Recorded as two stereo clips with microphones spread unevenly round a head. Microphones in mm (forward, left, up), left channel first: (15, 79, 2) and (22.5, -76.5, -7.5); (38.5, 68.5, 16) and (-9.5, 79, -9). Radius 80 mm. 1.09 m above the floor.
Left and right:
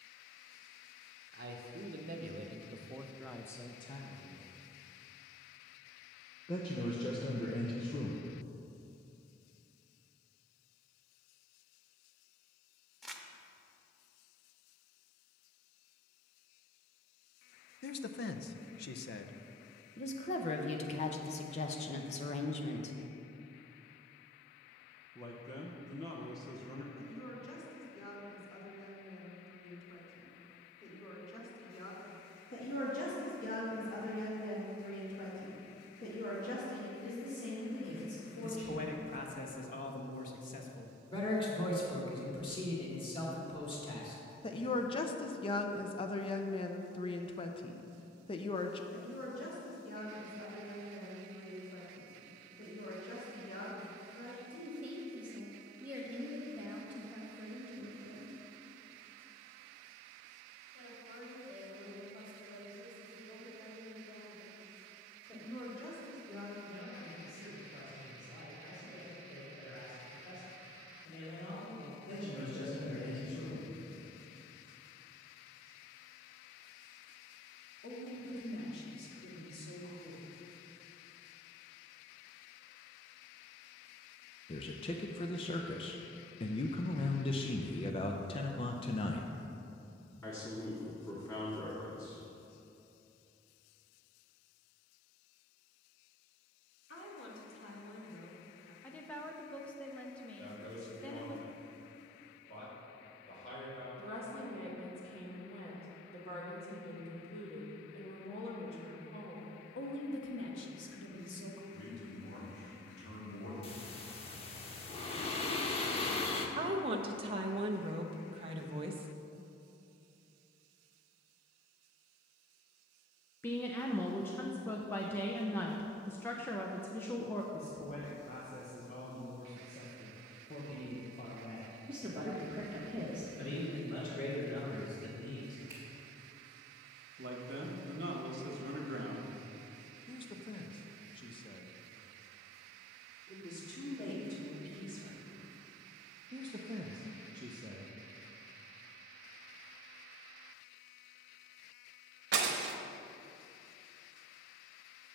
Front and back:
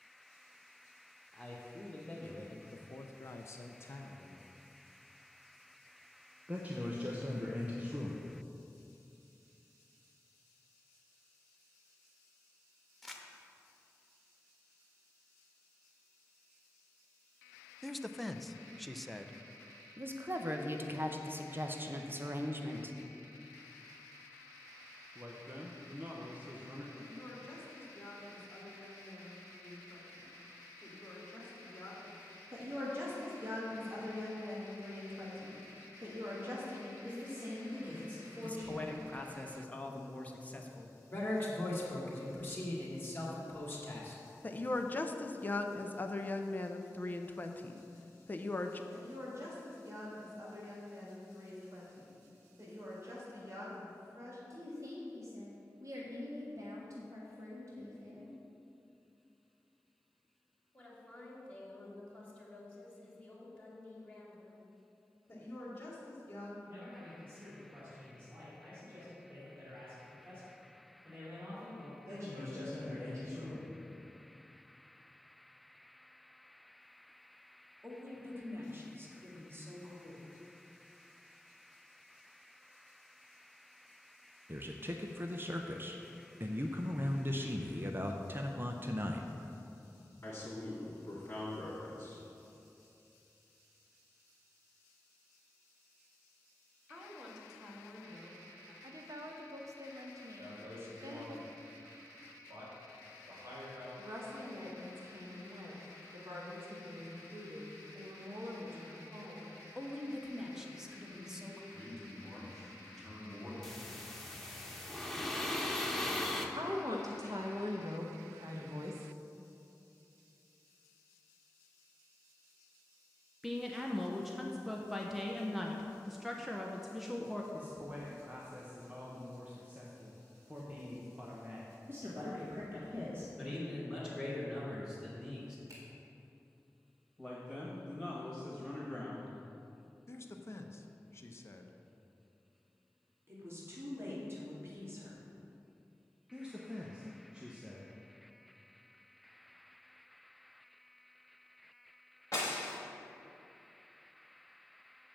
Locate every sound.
1.3 s a man speaking: 110° right, 1.1 m; by 4.5 s 50° left, 0.9 m
6.5 s a man speaking: 155° left, 0.7 m
13.0 s crumpling: 10° left, 0.8 m
17.8 s a man speaking: 95° left, 0.5 m
20.0 s a woman speaking: 145° left, 0.7 m
25.1 s a man speaking: 160° left, 0.7 m
27.0 s a woman speaking: 40° left, 2.5 m
32.5 s a woman speaking: 135° left, 1.7 m
37.0 s a woman speaking: 110° left, 3 m
38.4 s a man speaking: 55° left, 1.2 m
41.1 s a man speaking: 35° left, 2 m
44.4 s a woman speaking: 65° left, 0.6 m
48.9 s a woman speaking: 135° left, 3.5 m
54.5 s a woman speaking: 170° right, 1.3 m
60.7 s a woman speaking: 55° left, 3 m
65.3 s a woman speaking: 35° left, 2 m
66.7 s a man speaking: 115° left, 3 m
72.0 s a man speaking: 135° left, 3 m
77.8 s a woman speaking: 125° left, 2 m
84.5 s a man speaking: 150° left, 0.5 m
90.2 s a man speaking: 20° left, 2.5 m
96.9 s a woman speaking: 95° left, 1.9 m
98.8 s a woman speaking: 175° left, 0.7 m
100.4 s a man speaking: 145° left, 2.5 m
104.0 s a woman speaking: 150° left, 1.3 m
109.8 s a woman speaking: 90° left, 1.3 m
111.7 s a man speaking: 80° left, 2.5 m
113.6 s breathing: 50° left, 1.0 m
116.6 s a woman speaking: 150° right, 0.7 m
123.4 s a woman speaking: 165° left, 0.5 m
127.5 s a man speaking: 140° left, 1.0 m
131.9 s a woman speaking: 170° right, 1.5 m
133.4 s a man speaking: 90° left, 3 m
135.7 s a finger snap: 165° right, 1.9 m
137.2 s a man speaking: 110° right, 1.5 m
140.1 s a man speaking: 35° left, 0.9 m
143.3 s a woman speaking: 140° left, 2.5 m
146.3 s a man speaking: 145° right, 0.6 m
152.3 s breaking glass: 70° right, 0.9 m